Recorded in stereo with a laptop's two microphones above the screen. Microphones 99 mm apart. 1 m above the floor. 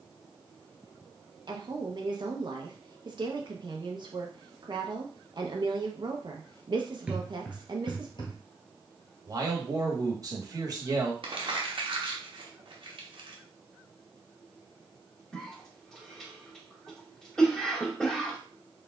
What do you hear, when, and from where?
1.5 s a woman speaking: 50° right (ahead or behind), 0.8 m
7.1 s footsteps: 15° right (ahead or behind), 1.0 m; by 8.4 s 55° left (ahead or behind), 1.8 m
9.3 s a man speaking: 40° right (ahead or behind), 1.3 m
11.2 s crumpling: 65° right (ahead or behind), 0.9 m
15.3 s a cough: 5° left (ahead or behind), 2.0 m